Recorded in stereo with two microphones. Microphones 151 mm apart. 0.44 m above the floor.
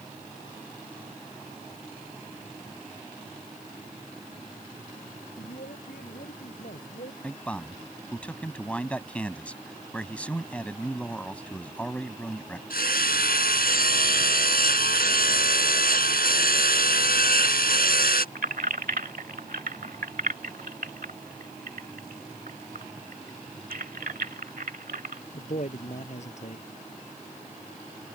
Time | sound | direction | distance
5.4 | a man speaking | 65° left (ahead or behind) | ?
7.2 | a man speaking | 10° left (ahead or behind) | ?
12.7 | hammering | 75° left (ahead or behind) | ?
18.4 | keys jangling | 70° right (ahead or behind) | ?
25.3 | a man speaking | 50° left (ahead or behind) | ?